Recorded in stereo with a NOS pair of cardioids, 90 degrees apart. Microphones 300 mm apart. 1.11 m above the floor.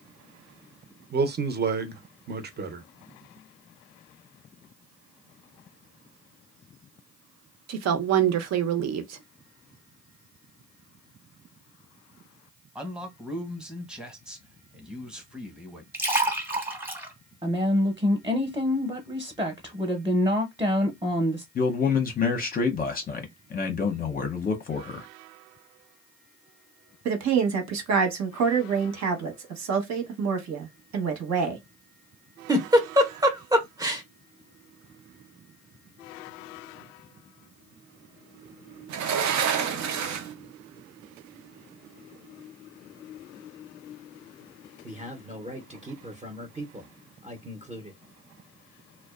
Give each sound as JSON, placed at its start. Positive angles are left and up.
{"t": 1.1, "sound": "a man speaking", "azimuth_deg": -35, "distance_m": 0.7}
{"t": 7.7, "sound": "a woman speaking", "azimuth_deg": -60, "distance_m": 0.7}
{"t": 12.8, "sound": "a man speaking", "azimuth_deg": 0, "distance_m": 0.9}
{"t": 15.9, "sound": "a splash", "azimuth_deg": -5, "distance_m": 0.8}
{"t": 17.4, "sound": "a woman speaking", "azimuth_deg": -10, "distance_m": 0.8}
{"t": 21.6, "sound": "a man speaking", "azimuth_deg": 30, "distance_m": 0.6}
{"t": 27.1, "sound": "a woman speaking", "azimuth_deg": -65, "distance_m": 1.0}
{"t": 32.5, "sound": "a giggle", "azimuth_deg": -10, "distance_m": 0.7}
{"t": 38.9, "sound": "a sliding door", "azimuth_deg": -70, "distance_m": 0.6}
{"t": 44.8, "sound": "a man speaking", "azimuth_deg": -20, "distance_m": 0.7}